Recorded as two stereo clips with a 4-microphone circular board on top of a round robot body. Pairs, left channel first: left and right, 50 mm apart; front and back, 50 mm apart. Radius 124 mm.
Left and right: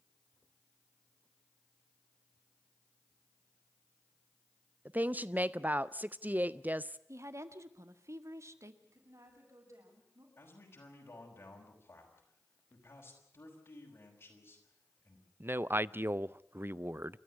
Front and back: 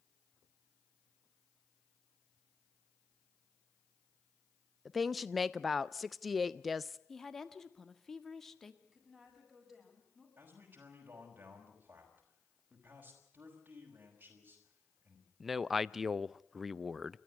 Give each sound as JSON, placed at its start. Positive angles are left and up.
{"t": 4.8, "sound": "a woman speaking", "azimuth_deg": -95, "distance_m": 0.6}
{"t": 7.1, "sound": "a woman speaking", "azimuth_deg": -85, "distance_m": 1.8}
{"t": 8.8, "sound": "a woman speaking", "azimuth_deg": -95, "distance_m": 8.5}
{"t": 10.4, "sound": "a man speaking", "azimuth_deg": 125, "distance_m": 5.5}
{"t": 15.4, "sound": "a man speaking", "azimuth_deg": -100, "distance_m": 0.6}